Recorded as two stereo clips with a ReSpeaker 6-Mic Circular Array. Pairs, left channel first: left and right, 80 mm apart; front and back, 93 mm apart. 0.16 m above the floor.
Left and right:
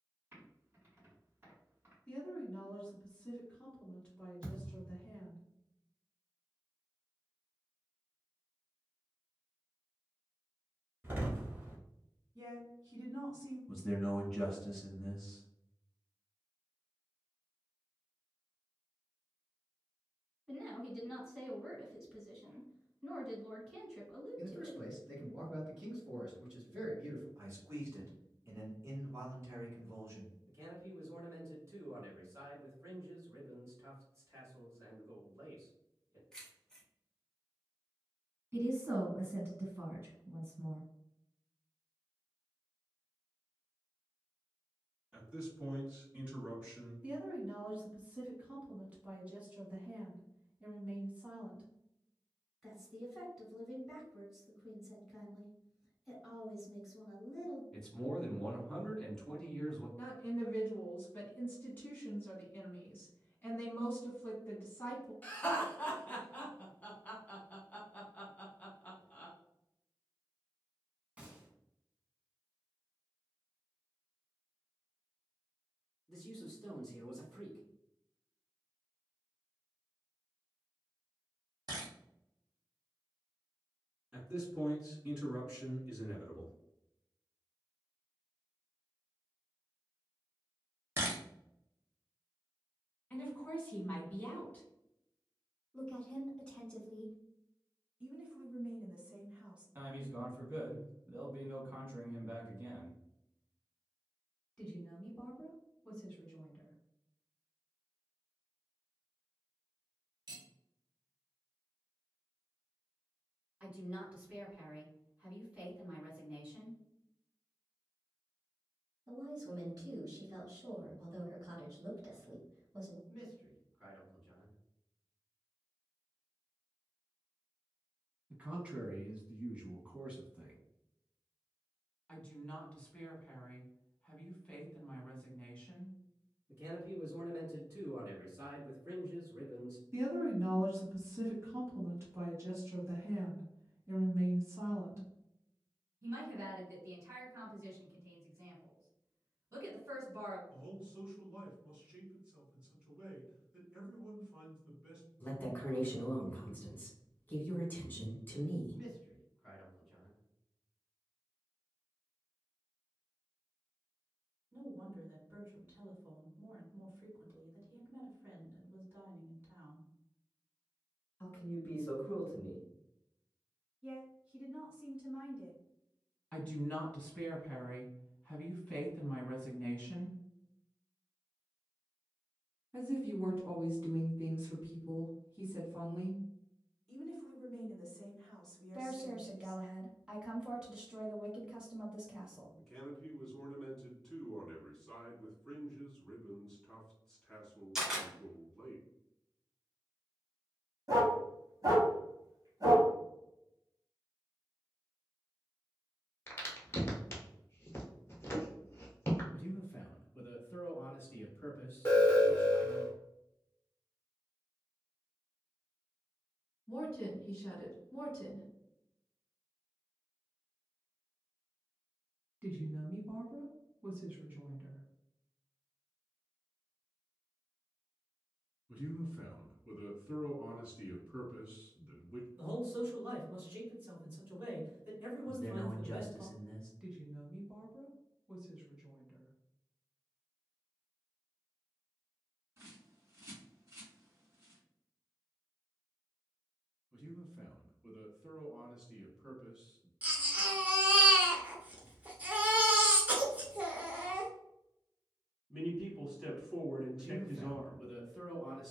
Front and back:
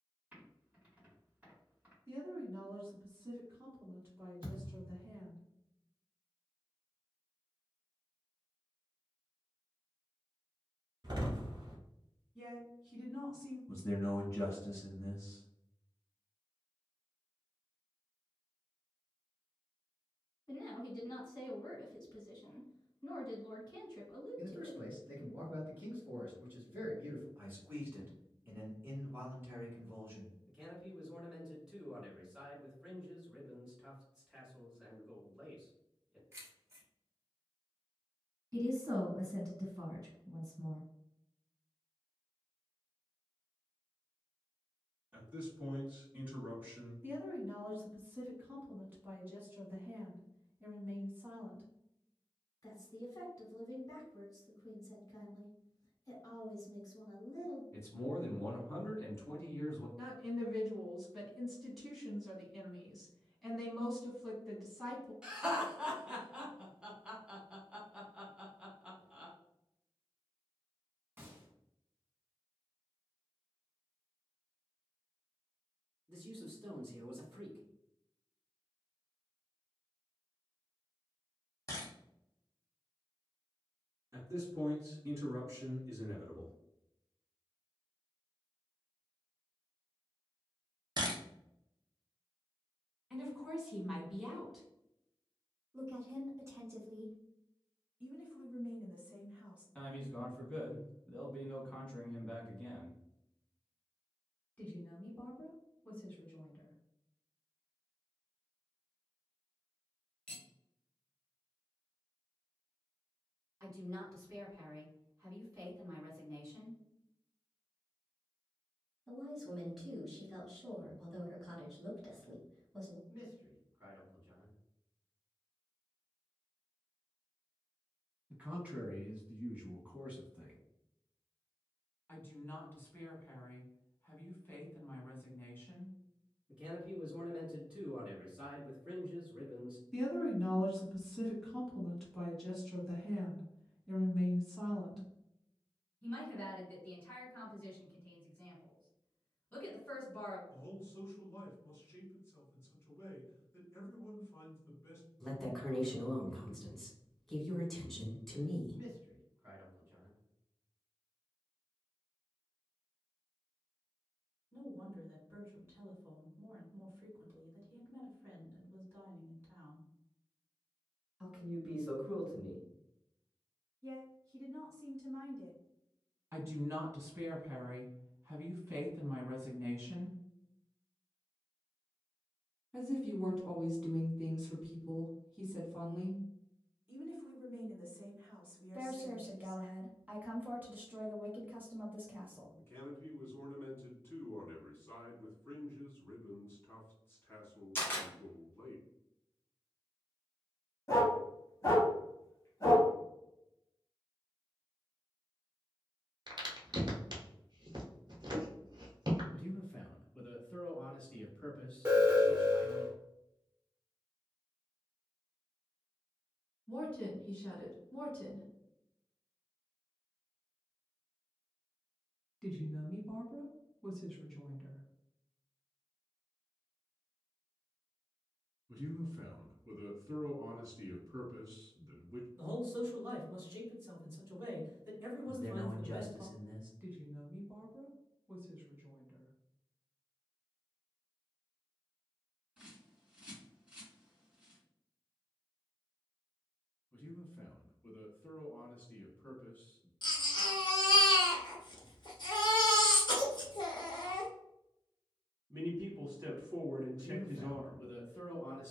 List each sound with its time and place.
0.3 s typing on a keyboard: 120° right, 1.9 m
2.1 s a woman speaking: 150° left, 1.1 m
4.4 s a thud: 150° right, 1.4 m
11.0 s a door slam: 150° right, 1.4 m
12.3 s a woman speaking: 90° right, 1.5 m
13.7 s a man speaking: straight ahead, 1.9 m
20.5 s a woman speaking: 5° left, 1.7 m
24.4 s a man speaking: 150° right, 1.4 m
27.4 s a man speaking: 125° right, 1.5 m
30.5 s a man speaking: 100° right, 1.7 m
36.3 s keys jangling: 160° left, 1.0 m
38.5 s a woman speaking: 140° right, 2.0 m
45.1 s a man speaking: 140° right, 1.7 m
47.0 s a woman speaking: 145° right, 1.2 m
52.6 s a woman speaking: 5° right, 1.4 m
57.7 s a man speaking: 15° left, 1.2 m
60.0 s a woman speaking: 90° left, 1.5 m
65.2 s laughter: 115° left, 1.1 m
71.2 s a gunshot: 150° right, 0.9 m
76.1 s a man speaking: 170° left, 1.1 m
81.7 s a camera shutter: 55° right, 1.4 m
84.1 s a man speaking: 165° right, 2.0 m
91.0 s a camera shutter: 145° right, 0.9 m
93.1 s a woman speaking: 100° left, 1.3 m
95.7 s a woman speaking: 155° left, 1.3 m
98.0 s a woman speaking: 135° right, 1.1 m
99.8 s a man speaking: 65° right, 1.2 m
104.6 s a woman speaking: 40° left, 1.1 m
110.3 s cutlery clinking: 80° right, 1.5 m
113.6 s a woman speaking: 150° right, 1.9 m
119.1 s a woman speaking: 90° right, 1.8 m
123.1 s a man speaking: 175° right, 1.5 m
128.3 s a man speaking: 135° right, 1.0 m
132.1 s a woman speaking: 35° left, 1.1 m
136.5 s a man speaking: 110° right, 1.4 m
139.9 s a woman speaking: 85° right, 1.3 m
146.0 s a woman speaking: 65° right, 2.0 m
150.5 s a man speaking: 30° right, 1.7 m
155.2 s a woman speaking: 80° left, 1.1 m
158.7 s a man speaking: 175° left, 1.5 m
164.5 s a woman speaking: 135° right, 1.9 m
171.2 s a man speaking: 110° left, 1.1 m
173.8 s a woman speaking: 160° right, 1.7 m
176.3 s a woman speaking: 150° left, 1.7 m
182.7 s a woman speaking: 90° right, 1.6 m
186.9 s a woman speaking: 155° left, 1.6 m
188.7 s a woman speaking: 155° right, 1.1 m
192.6 s a man speaking: 15° left, 1.7 m
197.8 s a camera shutter: 10° right, 1.4 m
200.9 s a dog barking: 55° right, 1.4 m
206.3 s a crack: 145° left, 0.9 m
209.3 s a man speaking: 65° left, 1.1 m
211.8 s an alarm: 130° left, 1.3 m
216.7 s a woman speaking: 60° left, 1.2 m
222.4 s a woman speaking: 85° right, 1.0 m
228.7 s a man speaking: 160° right, 1.9 m
232.4 s a man speaking: 140° right, 2.0 m
235.3 s a man speaking: 30° left, 1.8 m
236.8 s a woman speaking: 165° right, 1.0 m
242.6 s a bird: 110° right, 2.0 m
246.9 s a man speaking: 25° right, 1.0 m
250.0 s a baby crying: 20° right, 1.0 m
255.5 s a man speaking: 170° right, 1.6 m
257.0 s a man speaking: 5° left, 1.1 m